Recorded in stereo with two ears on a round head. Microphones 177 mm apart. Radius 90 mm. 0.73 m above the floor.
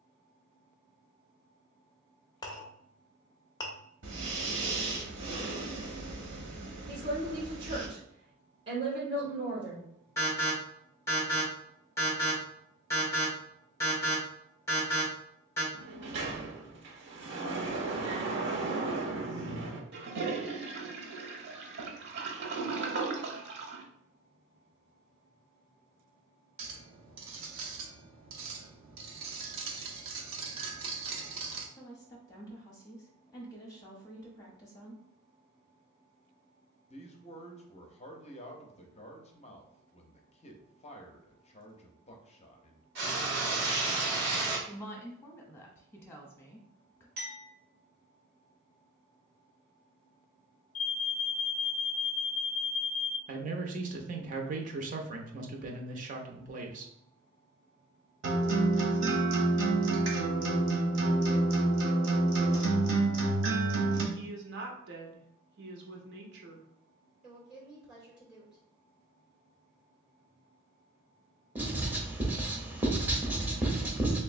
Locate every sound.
2.4 s a clink: 20° left (ahead or behind), 0.6 m
4.0 s breathing: 65° right (ahead or behind), 1.0 m
6.9 s a woman speaking: 25° right (ahead or behind), 2 m
10.2 s an alarm: 15° left (ahead or behind), 1.6 m
15.7 s a sliding door: 60° right (ahead or behind), 0.8 m
19.9 s a toilet flushing: 60° right (ahead or behind), 0.8 m
26.6 s a clink: 70° right (ahead or behind), 0.8 m
31.8 s a woman speaking: 20° left (ahead or behind), 1.2 m
36.9 s a man speaking: 35° left (ahead or behind), 0.6 m
43.0 s frying: 55° right (ahead or behind), 2 m
44.7 s a woman speaking: 15° left (ahead or behind), 0.9 m
47.2 s a clink: 70° right (ahead or behind), 2.0 m
50.8 s an alarm: 40° left (ahead or behind), 0.5 m
53.3 s a man speaking: 40° right (ahead or behind), 0.7 m
58.2 s a guitar: 75° right (ahead or behind), 1.2 m
64.1 s a woman speaking: 60° right (ahead or behind), 1.0 m
67.2 s a woman speaking: 5° right (ahead or behind), 2.5 m
71.5 s writing: 10° right (ahead or behind), 0.8 m